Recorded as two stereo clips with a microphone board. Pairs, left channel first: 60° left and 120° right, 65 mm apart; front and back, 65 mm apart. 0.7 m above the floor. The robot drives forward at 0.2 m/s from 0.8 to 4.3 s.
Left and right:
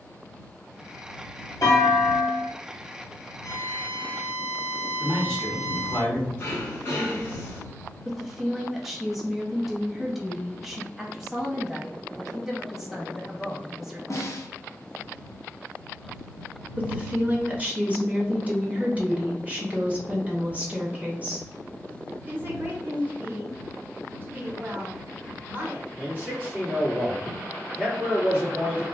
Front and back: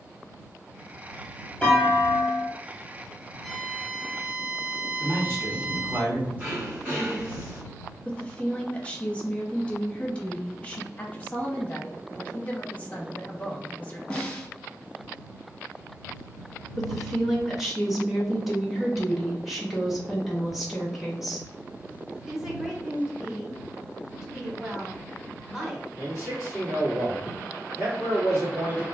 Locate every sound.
1.6 s a clunk: 80° left, 1.7 m; by 2.5 s 85° left, 1.7 m
3.4 s a violin: 85° left, 0.5 m; by 6.0 s 105° left, 0.5 m
5.0 s a man speaking: 135° left, 1.2 m
6.4 s throat clearing: 115° left, 1.6 m
8.1 s a woman speaking: 40° right, 0.7 m
11.0 s a woman speaking: 45° right, 0.6 m
14.1 s a snare drum: 65° left, 0.7 m
16.8 s a woman speaking: 100° right, 0.7 m
22.3 s a woman speaking: 110° right, 0.9 m
26.0 s a man speaking: 175° left, 1.4 m